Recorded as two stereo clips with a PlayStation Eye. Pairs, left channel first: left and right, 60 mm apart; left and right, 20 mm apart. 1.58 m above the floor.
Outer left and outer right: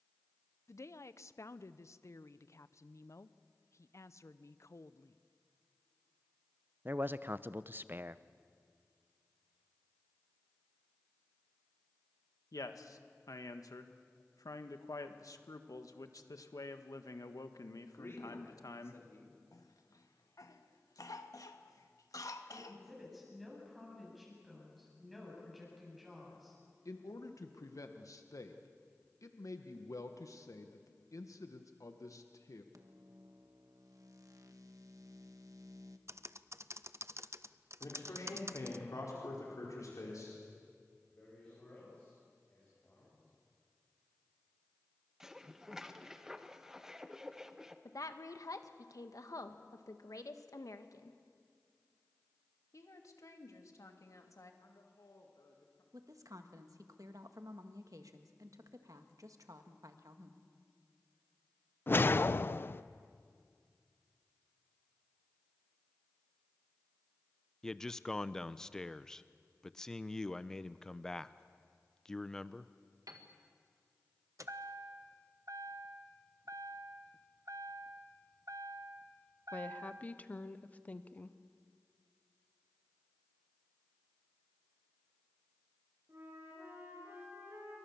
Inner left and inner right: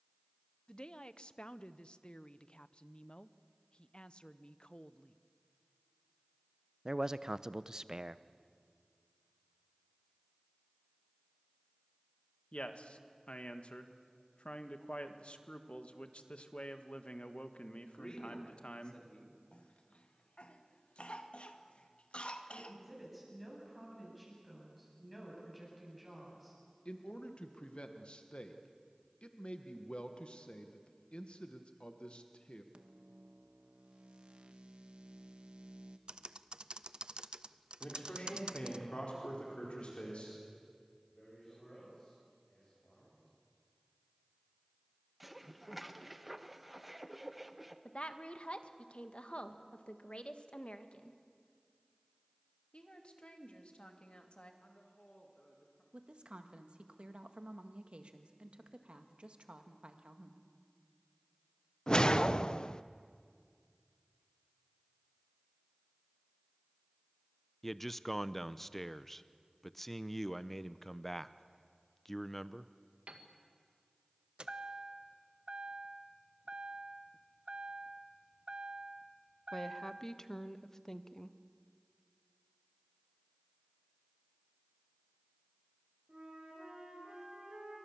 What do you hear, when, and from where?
0.7 s a woman speaking: 55° left (ahead or behind), 0.8 m
6.8 s a man speaking: 40° right (ahead or behind), 0.6 m
12.5 s a man speaking: 80° left, 1.6 m
17.9 s a man speaking: 50° left (ahead or behind), 4 m
19.5 s a cough: 80° left, 2.0 m
22.5 s a woman speaking: centre (ahead or behind), 8.5 m
26.9 s a man speaking: 70° left (ahead or behind), 1.5 m
32.7 s a microwave: 75° right (ahead or behind), 1.4 m
36.1 s typing on a keyboard: 50° right (ahead or behind), 0.6 m
37.8 s a man speaking: 65° left (ahead or behind), 4.5 m
41.1 s a man speaking: 25° left (ahead or behind), 9.5 m
45.2 s dishes clattering: 10° right (ahead or behind), 1.1 m
47.9 s a woman speaking: 75° left (ahead or behind), 1.6 m
52.7 s a woman speaking: 65° left (ahead or behind), 3 m
54.6 s a woman speaking: 80° left, 2.5 m
55.9 s a woman speaking: 75° right (ahead or behind), 1.8 m
61.9 s a whoosh: 40° left (ahead or behind), 0.5 m
67.6 s a man speaking: 10° left (ahead or behind), 0.6 m
73.1 s a piano: 80° right, 1.8 m
74.4 s a chime: 65° right (ahead or behind), 1.0 m
79.5 s a woman speaking: 25° left (ahead or behind), 1.1 m
86.1 s a flute: 45° right (ahead or behind), 9 m